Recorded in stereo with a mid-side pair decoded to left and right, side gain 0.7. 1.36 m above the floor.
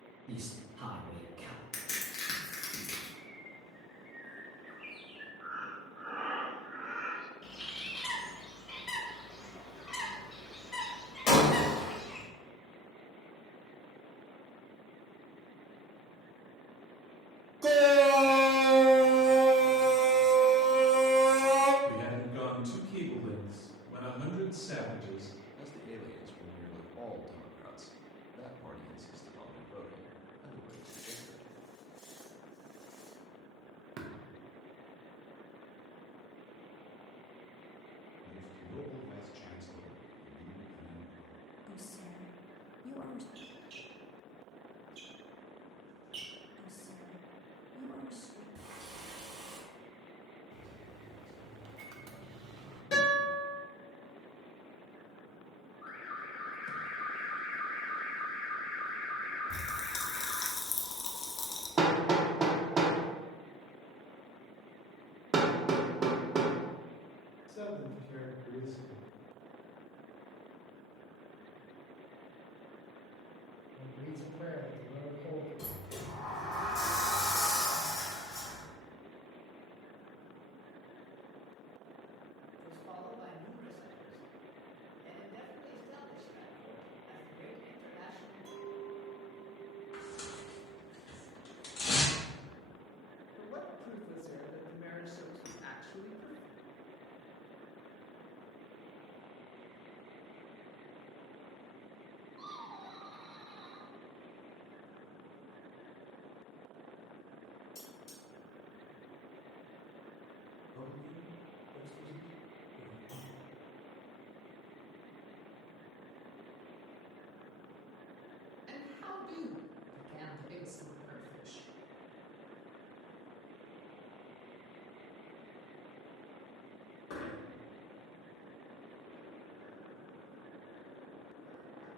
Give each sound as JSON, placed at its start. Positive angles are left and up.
{"t": 0.3, "sound": "a man speaking", "azimuth_deg": -30, "distance_m": 0.8}
{"t": 1.7, "sound": "a crack", "azimuth_deg": 60, "distance_m": 1.2}
{"t": 3.2, "sound": "a bird", "azimuth_deg": 0, "distance_m": 1.0}
{"t": 5.4, "sound": "breathing", "azimuth_deg": -10, "distance_m": 0.6}
{"t": 7.4, "sound": "a bird", "azimuth_deg": 20, "distance_m": 1.2}
{"t": 11.3, "sound": "breaking glass", "azimuth_deg": 45, "distance_m": 1.7}
{"t": 17.6, "sound": "a shout", "azimuth_deg": -25, "distance_m": 0.8}
{"t": 21.8, "sound": "a man speaking", "azimuth_deg": 50, "distance_m": 1.7}
{"t": 25.6, "sound": "a man speaking", "azimuth_deg": 5, "distance_m": 0.7}
{"t": 30.7, "sound": "chewing", "azimuth_deg": 65, "distance_m": 1.8}
{"t": 34.0, "sound": "tapping", "azimuth_deg": -60, "distance_m": 0.8}
{"t": 38.2, "sound": "a man speaking", "azimuth_deg": 45, "distance_m": 1.2}
{"t": 41.7, "sound": "a woman speaking", "azimuth_deg": 35, "distance_m": 0.6}
{"t": 43.3, "sound": "a squeak", "azimuth_deg": -55, "distance_m": 1.1}
{"t": 46.6, "sound": "a woman speaking", "azimuth_deg": 25, "distance_m": 1.1}
{"t": 48.5, "sound": "a running tap", "azimuth_deg": -50, "distance_m": 1.6}
{"t": 50.5, "sound": "a microwave", "azimuth_deg": -55, "distance_m": 0.5}
{"t": 52.9, "sound": "a guitar", "azimuth_deg": 60, "distance_m": 1.7}
{"t": 55.8, "sound": "an alarm", "azimuth_deg": 45, "distance_m": 0.7}
{"t": 59.5, "sound": "a pop", "azimuth_deg": 40, "distance_m": 0.7}
{"t": 61.8, "sound": "hammering", "azimuth_deg": -30, "distance_m": 0.9}
{"t": 67.5, "sound": "a man speaking", "azimuth_deg": 60, "distance_m": 1.7}
{"t": 73.8, "sound": "a man speaking", "azimuth_deg": 45, "distance_m": 1.5}
{"t": 75.6, "sound": "a sliding door", "azimuth_deg": 35, "distance_m": 1.5}
{"t": 82.5, "sound": "a man speaking", "azimuth_deg": -65, "distance_m": 1.4}
{"t": 88.5, "sound": "a clink", "azimuth_deg": -50, "distance_m": 0.8}
{"t": 89.9, "sound": "tearing paper", "azimuth_deg": 65, "distance_m": 1.4}
{"t": 93.4, "sound": "a woman speaking", "azimuth_deg": 60, "distance_m": 0.8}
{"t": 95.5, "sound": "a clink", "azimuth_deg": 50, "distance_m": 1.0}
{"t": 102.4, "sound": "laughter", "azimuth_deg": -30, "distance_m": 1.3}
{"t": 107.8, "sound": "cutlery clinking", "azimuth_deg": 65, "distance_m": 1.6}
{"t": 110.7, "sound": "a man speaking", "azimuth_deg": 55, "distance_m": 1.4}
{"t": 113.1, "sound": "a clunk", "azimuth_deg": 55, "distance_m": 1.5}
{"t": 118.7, "sound": "a woman speaking", "azimuth_deg": -50, "distance_m": 1.7}
{"t": 127.1, "sound": "a dropped coin", "azimuth_deg": 65, "distance_m": 2.0}